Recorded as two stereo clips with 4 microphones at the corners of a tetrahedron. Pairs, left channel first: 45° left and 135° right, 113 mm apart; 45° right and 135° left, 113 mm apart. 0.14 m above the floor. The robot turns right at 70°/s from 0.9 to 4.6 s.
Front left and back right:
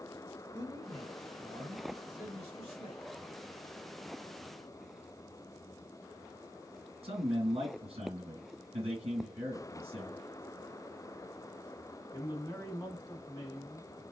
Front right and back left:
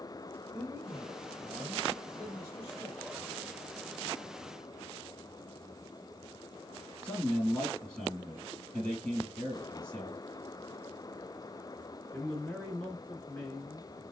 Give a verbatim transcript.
Some men like the sound of it, and they came to Eric and said, "In the merry month of May,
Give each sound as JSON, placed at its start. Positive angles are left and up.
{"t": 0.5, "sound": "a man speaking", "azimuth_deg": 70, "distance_m": 1.9}
{"t": 7.0, "sound": "a man speaking", "azimuth_deg": -130, "distance_m": 3.0}
{"t": 12.1, "sound": "a man speaking", "azimuth_deg": 15, "distance_m": 1.9}